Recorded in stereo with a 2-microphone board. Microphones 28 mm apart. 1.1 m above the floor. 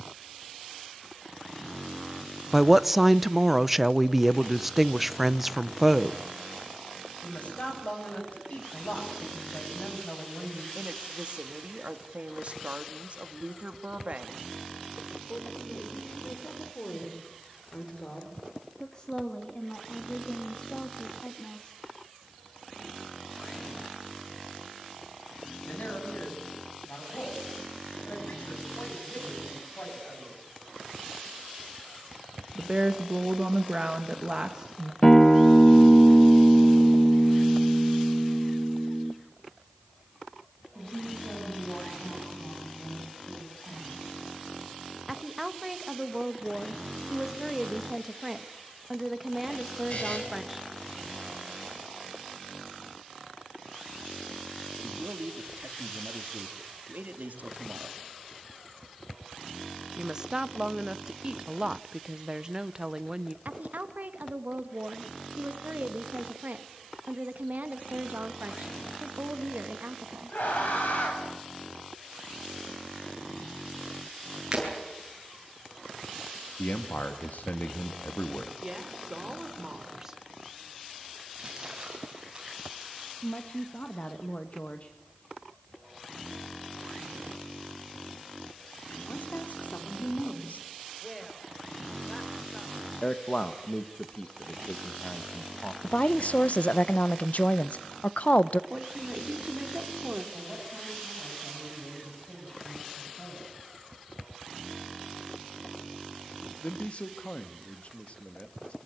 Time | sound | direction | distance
2.5 | a woman speaking | 5° right (ahead or behind) | 0.7 m
7.2 | a woman speaking | 50° left (ahead or behind) | 7.5 m
10.8 | a woman speaking | 45° right (ahead or behind) | 1.6 m
15.3 | a woman speaking | 60° left (ahead or behind) | 4.5 m
18.8 | a woman speaking | 25° left (ahead or behind) | 2 m
25.7 | a man speaking | 85° left | 9 m
32.5 | a woman speaking | 25° right (ahead or behind) | 1.4 m
35.0 | a guitar | 20° left (ahead or behind) | 1.1 m
40.8 | a woman speaking | 30° left (ahead or behind) | 8.5 m
45.1 | a woman speaking | 5° right (ahead or behind) | 1.7 m
49.9 | a buzzer | 45° left (ahead or behind) | 7.5 m
54.8 | a man speaking | 75° right (ahead or behind) | 2.5 m
60.0 | a woman speaking | 25° right (ahead or behind) | 0.6 m
63.5 | a woman speaking | 70° right (ahead or behind) | 1.8 m
70.3 | a scream | 65° left (ahead or behind) | 9 m
74.5 | breaking glass | 25° right (ahead or behind) | 8.5 m
76.6 | a man speaking | 85° left | 1.4 m
78.6 | a woman speaking | 15° right (ahead or behind) | 3.5 m
81.4 | crumpling | 25° right (ahead or behind) | 9.5 m
83.2 | a woman speaking | 50° left (ahead or behind) | 1.6 m
88.9 | a woman speaking | 80° left | 3.5 m
91.0 | a woman speaking | 5° left (ahead or behind) | 4 m
93.0 | a man speaking | 35° left (ahead or behind) | 1.2 m
95.8 | a woman speaking | 55° left (ahead or behind) | 0.8 m
98.7 | a woman speaking | 35° right (ahead or behind) | 3 m
100.3 | a woman speaking | 25° left (ahead or behind) | 6.5 m
106.6 | a man speaking | 45° left (ahead or behind) | 1.4 m